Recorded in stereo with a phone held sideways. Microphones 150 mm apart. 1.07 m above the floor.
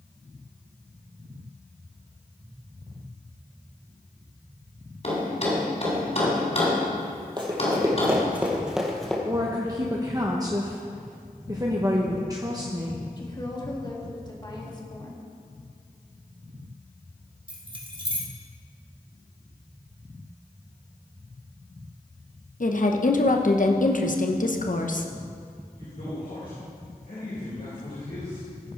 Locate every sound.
5.0 s a thud: 45° left (ahead or behind), 3 m
7.4 s running footsteps: 30° right (ahead or behind), 2.0 m; by 9.2 s 5° left (ahead or behind), 1.8 m
9.2 s a woman speaking: 25° right (ahead or behind), 0.8 m
13.2 s a woman speaking: 25° left (ahead or behind), 1.7 m
17.5 s keys jangling: 35° right (ahead or behind), 1.3 m
22.6 s a woman speaking: 60° left (ahead or behind), 0.9 m
25.7 s a man speaking: 75° left (ahead or behind), 4.5 m